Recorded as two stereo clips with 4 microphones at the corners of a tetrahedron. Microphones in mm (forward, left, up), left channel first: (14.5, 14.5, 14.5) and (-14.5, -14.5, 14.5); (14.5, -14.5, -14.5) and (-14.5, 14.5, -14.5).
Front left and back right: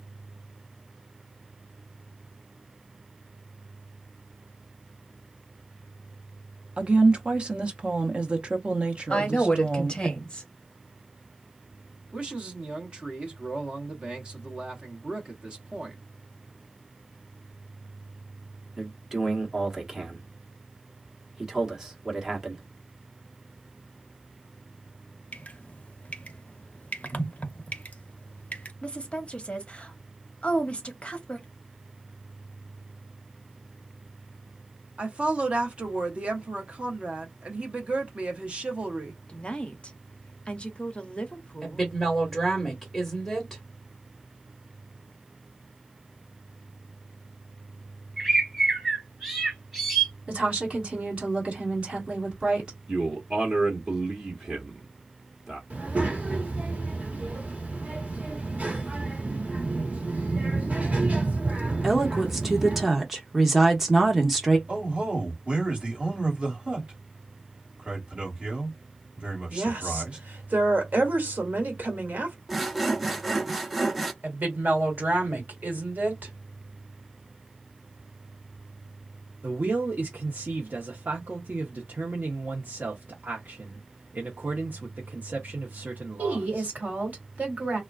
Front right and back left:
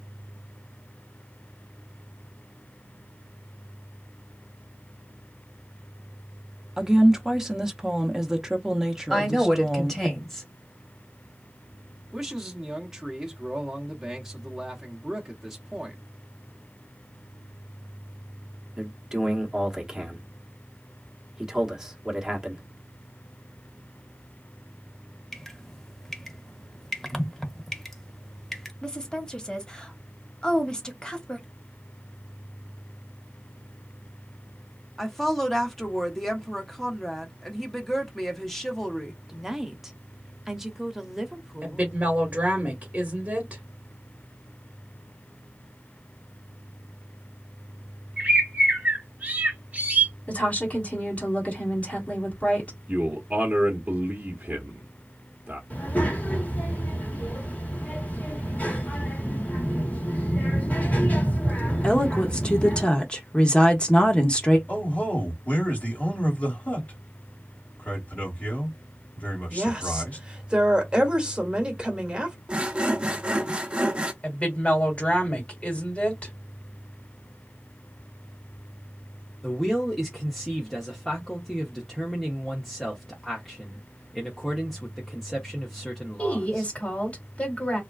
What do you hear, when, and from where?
6.8 s a woman speaking: 160° right, 0.7 m
9.1 s a woman speaking: 30° left, 0.9 m
12.1 s a man speaking: 155° right, 0.9 m
18.8 s a man speaking: 170° left, 0.9 m
25.3 s dripping: 35° left, 0.6 m
28.8 s a woman speaking: 10° left, 0.8 m
35.0 s a woman speaking: 120° right, 0.8 m
39.3 s a woman speaking: 65° left, 0.7 m
41.6 s a woman speaking: 130° left, 1.1 m
48.2 s a bird: 140° left, 1.1 m
50.3 s a woman speaking: 80° right, 1.7 m
52.9 s a man speaking: 165° left, 0.9 m
55.7 s a child speaking: 85° right, 1.4 m
61.8 s a woman speaking: 60° right, 0.8 m
64.7 s a man speaking: 85° right, 1.6 m
69.5 s a woman speaking: 165° right, 1.3 m
72.5 s sawing: 135° left, 0.5 m
74.2 s a woman speaking: 100° right, 1.6 m
79.4 s a man speaking: 125° right, 0.8 m
86.2 s a woman speaking: 95° right, 1.8 m